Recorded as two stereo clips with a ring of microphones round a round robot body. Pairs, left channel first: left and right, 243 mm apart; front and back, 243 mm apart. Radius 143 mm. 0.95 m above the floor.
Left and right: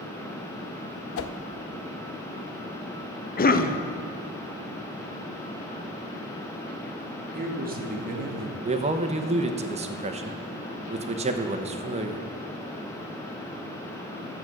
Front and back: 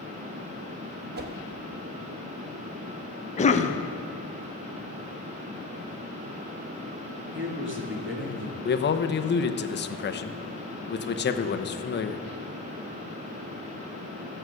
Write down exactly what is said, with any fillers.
We have already alluded to this impression, with which everyone is familiar.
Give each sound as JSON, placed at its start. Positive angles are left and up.
{"t": 1.2, "sound": "a whoosh", "azimuth_deg": 125, "distance_m": 0.6}
{"t": 3.4, "sound": "a cough", "azimuth_deg": 50, "distance_m": 1.1}
{"t": 7.3, "sound": "a man speaking", "azimuth_deg": -145, "distance_m": 2.5}
{"t": 8.7, "sound": "a man speaking", "azimuth_deg": -30, "distance_m": 1.0}